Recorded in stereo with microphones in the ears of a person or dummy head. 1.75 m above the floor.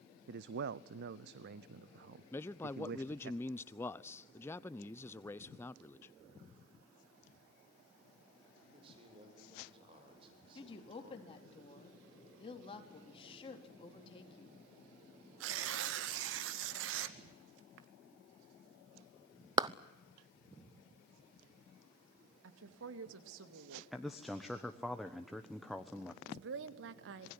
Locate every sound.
0.3 s a man speaking: 60° right (ahead or behind), 0.6 m
2.3 s a man speaking: 15° left (ahead or behind), 0.6 m
8.6 s a man speaking: 30° right (ahead or behind), 8 m
10.6 s a woman speaking: 30° left (ahead or behind), 3.5 m
15.4 s tearing paper: 70° right (ahead or behind), 1.6 m
19.6 s a clap: 20° right (ahead or behind), 0.7 m
22.4 s a woman speaking: 75° right (ahead or behind), 2 m
23.9 s a man speaking: 5° right (ahead or behind), 1.1 m
26.3 s a woman speaking: 65° right (ahead or behind), 1.5 m